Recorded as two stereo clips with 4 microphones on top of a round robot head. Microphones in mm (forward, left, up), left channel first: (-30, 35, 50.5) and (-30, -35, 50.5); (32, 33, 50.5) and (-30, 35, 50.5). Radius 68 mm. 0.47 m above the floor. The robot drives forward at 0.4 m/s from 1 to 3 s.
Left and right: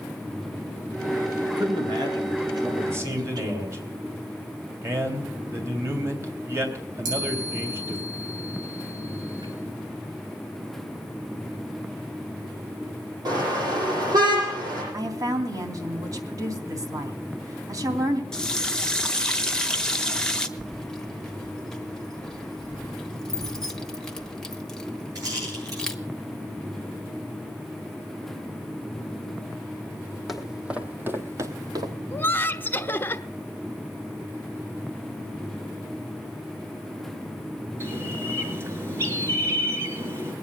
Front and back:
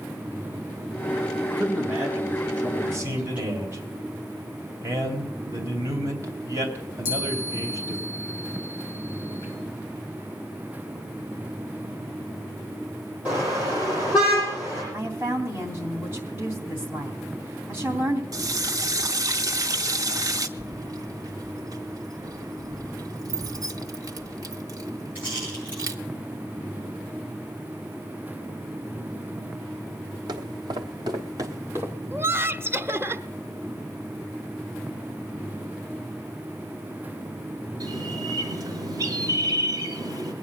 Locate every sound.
1.4 s a man speaking: 105° right, 5.5 m; by 3.7 s 110° right, 5.5 m
2.8 s a man speaking: 135° right, 3.5 m
7.0 s a chime: 65° right, 6.5 m
13.2 s a car horn: 110° right, 10 m
14.9 s a woman speaking: 125° right, 3.5 m
18.3 s a running tap: 170° left, 1.3 m
20.6 s keys jangling: 170° left, 1.5 m
25.1 s a rattle: 115° right, 10 m
30.3 s footsteps: straight behind, 1.4 m; by 31.9 s 110° right, 1.3 m
32.1 s laughter: 140° left, 1.2 m
37.8 s a bird: 140° right, 3 m